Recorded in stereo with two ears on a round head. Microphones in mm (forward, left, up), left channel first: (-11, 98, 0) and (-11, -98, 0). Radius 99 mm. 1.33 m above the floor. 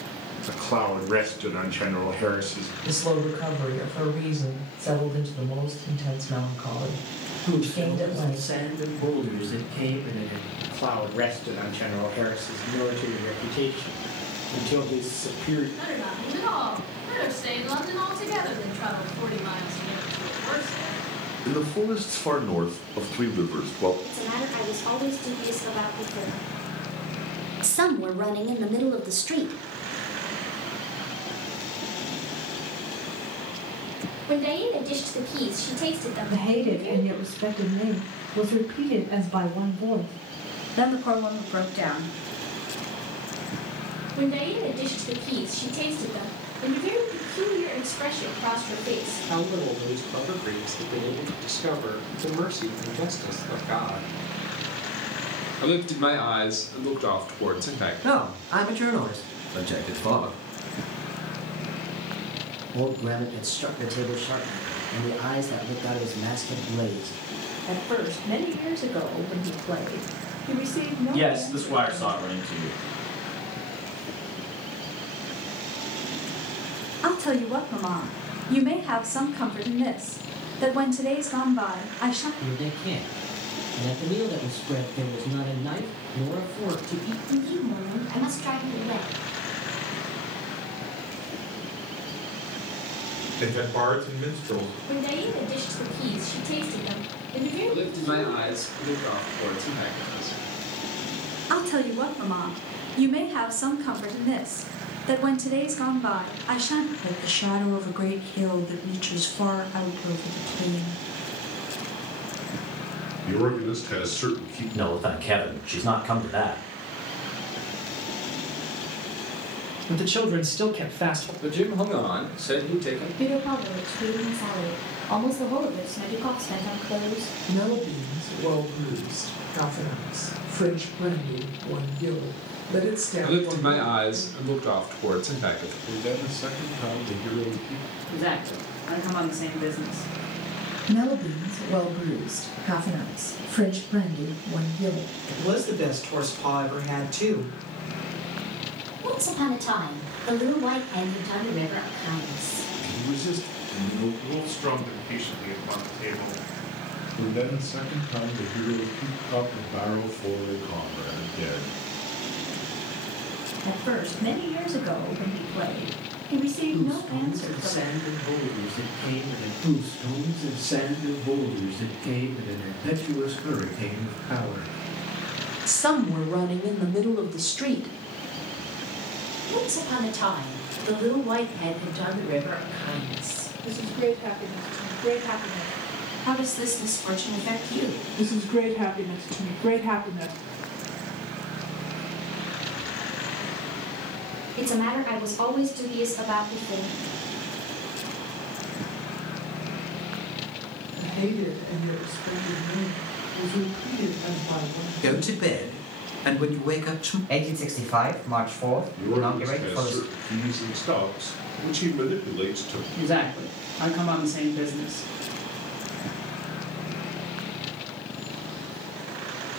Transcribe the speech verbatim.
The cloud rested on General Harris's. The slow recovery of her reason settled into the most intense melancholy. Who gained at length sand and boulders that came in it. The cloud rested on General Harris's military reputation until his superior. Better not move at all. Better stay in London altogether than travel forty miles to get to a worse day. In the forests far north of Three Rivers, well, it's a matter I was always dubious about before. Some were running in the middle of the street. When Diana dished the peas, she tasted them. The hated and yet respected name was repeated as by one voice. Then the poor woman broke down. When Diana dished the peas, she tasted them, and a very peculiar expression crossed her face. How little those clever Greeks had been able to discover the mercy and justice of God. I lifted my eyes and looked off towards Syntax. No, I'm a journalist, objected Fogg. Old Granite had struck the table sharply, and the eyes that looked out of his mask had blazed. At first, many years ago, when he played, he received no... Yes, the Squire saw it running to you. I'll tell you what, Mamma. You may have some comfort in this, that when today's gone by, I shall... They can't. And at the meal that was spread, there was not a knife nor a fork to eat. Indeed, Morland, I must drive you away. They had bards and minstrels. When Diana dished the peas, she tasted them. In the very I lifted my eyes and looked off towards the packages. I'll tell you what, Mamma. You may have some comfort in this, that when today's gone by, I shan't like the shadow of a great hill that reaches far out over the plain. The organist had a certain keep. No, thank heaven. She's not come to that. But the children still kept fast. But Jim hung on, said he'd take him. Peter Pavlovich paid him salary. Almost the whole of it Smedyakov spent on clothes. Mellow beans, well bruised, half an ounce. French brandy, one gill. Let it stand. I lifted my eyes and looked off towards Saint Agatha. Was that the second time the hero appeared? Exactly. I come on the same business. Mellow beans, well bruised, half an ounce. French brandy, one gill. It was the best horse Pa ever had, too. Once upon a time, the little white hen lived on the river of kindness. He resisted and Wolf strummed impatiently upon the table. And then the second time the hero picked up the barrel for a comrade dead. At first, many years ago, when he played, he received no answer from sand and boulders that came in a whose stones and sand and boulders that came in an impetuous hurricane of power. Some were running in the middle of the street. Once upon a time, the little white hen lived on the river of kindness. This is great happiness to me, great happiness. How does this misfortune affect you? This is great happiness to me, great happiness. It's a matter I was always dubious about before. The hated and yet respected name was repeated as by one. Go to bed. And when you wake up to... eighteen sixty-five, March fourth, inaugurate first... keys and stops, which he manipulates to... Exactly. I come on the same business.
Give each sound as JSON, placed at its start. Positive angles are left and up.
{"t": 0.5, "sound": "a man speaking", "side_deg": -70, "distance_m": 1.0}
{"t": 2.9, "sound": "a woman speaking", "side_deg": -5, "distance_m": 1.7}
{"t": 7.5, "sound": "a man speaking", "side_deg": -65, "distance_m": 1.0}
{"t": 10.6, "sound": "a man speaking", "side_deg": 50, "distance_m": 0.5}
{"t": 15.8, "sound": "a woman speaking", "side_deg": 0, "distance_m": 1.7}
{"t": 21.4, "sound": "a man speaking", "side_deg": 5, "distance_m": 0.5}
{"t": 24.0, "sound": "a woman speaking", "side_deg": 30, "distance_m": 0.6}
{"t": 27.6, "sound": "a woman speaking", "side_deg": -50, "distance_m": 0.5}
{"t": 34.3, "sound": "a woman speaking", "side_deg": -45, "distance_m": 1.3}
{"t": 36.3, "sound": "a woman speaking", "side_deg": -80, "distance_m": 0.6}
{"t": 40.8, "sound": "a woman speaking", "side_deg": 80, "distance_m": 0.6}
{"t": 44.2, "sound": "a woman speaking", "side_deg": -35, "distance_m": 0.9}
{"t": 49.3, "sound": "a man speaking", "side_deg": -45, "distance_m": 0.8}
{"t": 55.6, "sound": "a man speaking", "side_deg": 60, "distance_m": 0.6}
{"t": 58.0, "sound": "a man speaking", "side_deg": -55, "distance_m": 0.6}
{"t": 62.7, "sound": "a man speaking", "side_deg": -40, "distance_m": 1.4}
{"t": 67.7, "sound": "a woman speaking", "side_deg": -15, "distance_m": 0.7}
{"t": 71.1, "sound": "a man speaking", "side_deg": -20, "distance_m": 1.5}
{"t": 77.0, "sound": "a woman speaking", "side_deg": -5, "distance_m": 0.8}
{"t": 82.4, "sound": "a man speaking", "side_deg": -15, "distance_m": 1.6}
{"t": 87.3, "sound": "a woman speaking", "side_deg": -65, "distance_m": 1.0}
{"t": 93.4, "sound": "a man speaking", "side_deg": -35, "distance_m": 1.2}
{"t": 94.9, "sound": "a woman speaking", "side_deg": 40, "distance_m": 0.7}
{"t": 97.7, "sound": "a man speaking", "side_deg": 60, "distance_m": 0.7}
{"t": 101.5, "sound": "a woman speaking", "side_deg": -60, "distance_m": 0.6}
{"t": 107.0, "sound": "a woman speaking", "side_deg": 65, "distance_m": 0.7}
{"t": 113.3, "sound": "a man speaking", "side_deg": 0, "distance_m": 1.6}
{"t": 114.7, "sound": "a man speaking", "side_deg": -5, "distance_m": 1.4}
{"t": 119.9, "sound": "a man speaking", "side_deg": -25, "distance_m": 0.7}
{"t": 121.4, "sound": "a man speaking", "side_deg": 5, "distance_m": 1.0}
{"t": 123.2, "sound": "a woman speaking", "side_deg": 5, "distance_m": 0.8}
{"t": 127.5, "sound": "a woman speaking", "side_deg": -50, "distance_m": 1.0}
{"t": 133.2, "sound": "a man speaking", "side_deg": -85, "distance_m": 0.7}
{"t": 135.9, "sound": "a man speaking", "side_deg": 5, "distance_m": 0.8}
{"t": 138.1, "sound": "a woman speaking", "side_deg": 55, "distance_m": 0.7}
{"t": 140.9, "sound": "a woman speaking", "side_deg": -60, "distance_m": 1.5}
{"t": 145.3, "sound": "a man speaking", "side_deg": -35, "distance_m": 1.3}
{"t": 149.0, "sound": "a woman speaking", "side_deg": -30, "distance_m": 1.5}
{"t": 152.8, "sound": "a man speaking", "side_deg": 75, "distance_m": 0.5}
{"t": 154.2, "sound": "a man speaking", "side_deg": 45, "distance_m": 1.1}
{"t": 157.2, "sound": "a man speaking", "side_deg": 30, "distance_m": 0.8}
{"t": 163.6, "sound": "a woman speaking", "side_deg": -55, "distance_m": 1.4}
{"t": 166.7, "sound": "a man speaking", "side_deg": 75, "distance_m": 0.8}
{"t": 169.6, "sound": "a man speaking", "side_deg": -5, "distance_m": 1.0}
{"t": 175.7, "sound": "a woman speaking", "side_deg": 0, "distance_m": 0.7}
{"t": 179.5, "sound": "a woman speaking", "side_deg": -45, "distance_m": 1.3}
{"t": 183.6, "sound": "a woman speaking", "side_deg": -35, "distance_m": 0.6}
{"t": 186.2, "sound": "a woman speaking", "side_deg": 80, "distance_m": 1.1}
{"t": 188.2, "sound": "a woman speaking", "side_deg": -5, "distance_m": 0.8}
{"t": 194.6, "sound": "a woman speaking", "side_deg": -40, "distance_m": 0.9}
{"t": 201.0, "sound": "a woman speaking", "side_deg": 80, "distance_m": 1.1}
{"t": 205.0, "sound": "a man speaking", "side_deg": 70, "distance_m": 0.6}
{"t": 207.3, "sound": "a man speaking", "side_deg": -5, "distance_m": 1.6}
{"t": 209.0, "sound": "a man speaking", "side_deg": -30, "distance_m": 0.9}
{"t": 213.0, "sound": "a woman speaking", "side_deg": -10, "distance_m": 0.9}